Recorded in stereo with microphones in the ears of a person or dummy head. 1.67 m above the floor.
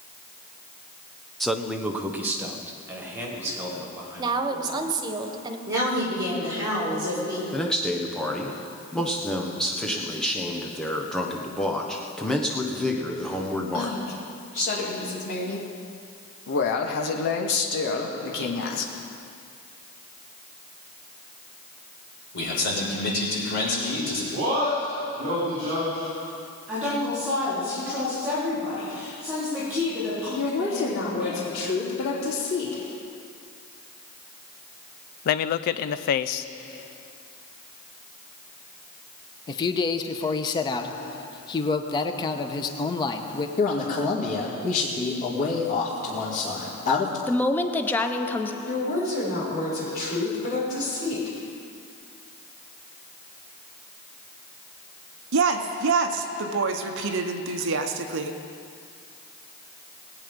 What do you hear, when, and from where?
1.4 s a man speaking: 5° left (ahead or behind), 0.6 m; by 4.9 s 10° right (ahead or behind), 4.5 m
4.2 s a woman speaking: 25° right (ahead or behind), 1.1 m
5.7 s a woman speaking: 15° right (ahead or behind), 4.5 m
7.5 s a man speaking: 5° left (ahead or behind), 1.2 m
13.7 s a woman speaking: 50° left (ahead or behind), 2.5 m
16.5 s a man speaking: 70° left (ahead or behind), 1.9 m
22.3 s a man speaking: 65° left (ahead or behind), 6 m
24.3 s a man speaking: 40° right (ahead or behind), 4 m
26.7 s a woman speaking: 5° right (ahead or behind), 4 m
30.4 s a woman speaking: 75° left (ahead or behind), 3 m
35.2 s a man speaking: 55° left (ahead or behind), 0.6 m
39.5 s a man speaking: 25° left (ahead or behind), 1.0 m
43.6 s a man speaking: 50° left (ahead or behind), 2 m
47.3 s a woman speaking: 10° left (ahead or behind), 0.9 m
48.6 s a woman speaking: 50° left (ahead or behind), 6.5 m
55.3 s a woman speaking: 70° right (ahead or behind), 1.0 m